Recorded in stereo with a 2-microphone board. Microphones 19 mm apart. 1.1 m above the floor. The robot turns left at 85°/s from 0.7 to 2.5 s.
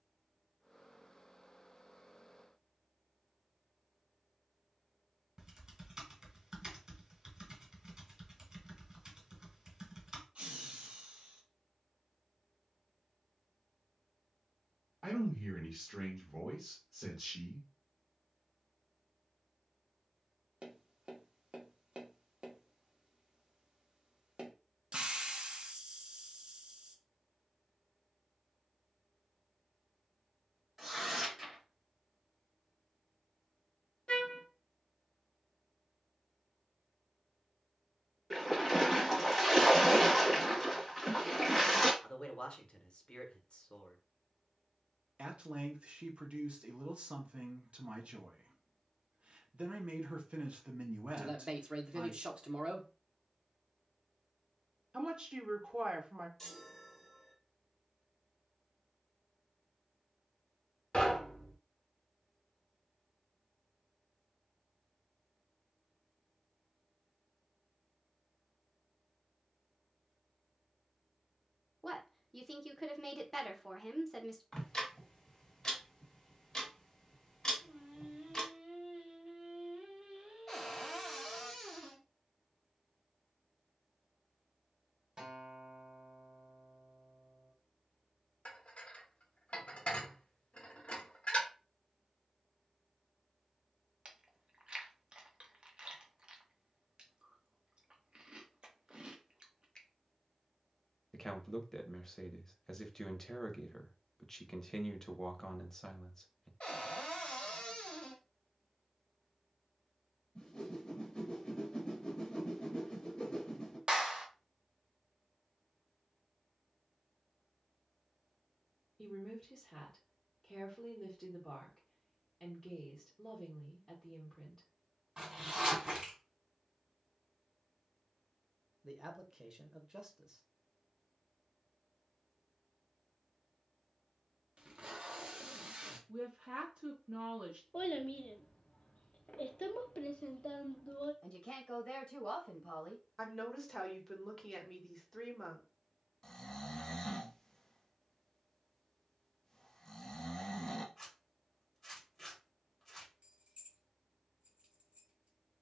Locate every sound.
5.4 s typing on a keyboard: 35° right (ahead or behind), 1.3 m
10.3 s laughter: 75° right (ahead or behind), 1.0 m
15.0 s a man speaking: centre (ahead or behind), 0.9 m
20.6 s tapping: 45° right (ahead or behind), 0.9 m
24.9 s a hiss: 60° right (ahead or behind), 0.5 m
30.8 s tearing paper: 5° right (ahead or behind), 1.1 m
34.1 s a trumpet: 50° left (ahead or behind), 0.6 m
38.3 s a splash: centre (ahead or behind), 1.0 m
42.0 s a man speaking: 55° left (ahead or behind), 0.8 m
45.2 s a man speaking: 75° right (ahead or behind), 0.6 m
51.1 s a man speaking: 60° right (ahead or behind), 0.7 m
54.9 s a woman speaking: 55° right (ahead or behind), 0.8 m
56.4 s a chime: 20° left (ahead or behind), 1.2 m
60.9 s knocking: 50° left (ahead or behind), 0.8 m
71.8 s a woman speaking: 5° left (ahead or behind), 0.6 m
74.5 s ticking: 30° left (ahead or behind), 1.2 m
77.6 s singing: 45° right (ahead or behind), 1.1 m
80.5 s a cupboard door: 20° left (ahead or behind), 1.0 m
85.2 s a guitar: 45° right (ahead or behind), 1.3 m
88.5 s dishes clattering: 80° left, 0.7 m
94.0 s chewing: 40° right (ahead or behind), 0.6 m
99.8 s a finger snap: 40° left (ahead or behind), 0.7 m
101.1 s a man speaking: 15° left (ahead or behind), 0.6 m
106.6 s a cupboard door: 55° left (ahead or behind), 1.0 m
110.3 s a whoosh: 35° left (ahead or behind), 1.2 m
113.9 s a clap: 50° right (ahead or behind), 1.1 m
119.0 s a woman speaking: 25° left (ahead or behind), 1.0 m
125.2 s a zipper: 45° right (ahead or behind), 1.4 m
128.8 s a man speaking: 35° right (ahead or behind), 0.7 m
134.6 s tape being pulled: 65° right (ahead or behind), 0.6 m
136.1 s a woman speaking: 80° right, 0.6 m
137.7 s a child speaking: 80° left, 0.6 m
141.2 s a woman speaking: 55° left (ahead or behind), 1.1 m
143.2 s a woman speaking: 25° left (ahead or behind), 1.0 m
146.2 s snoring: 35° left (ahead or behind), 0.5 m
151.0 s a zipper: 20° left (ahead or behind), 1.1 m
153.2 s keys jangling: 55° right (ahead or behind), 1.1 m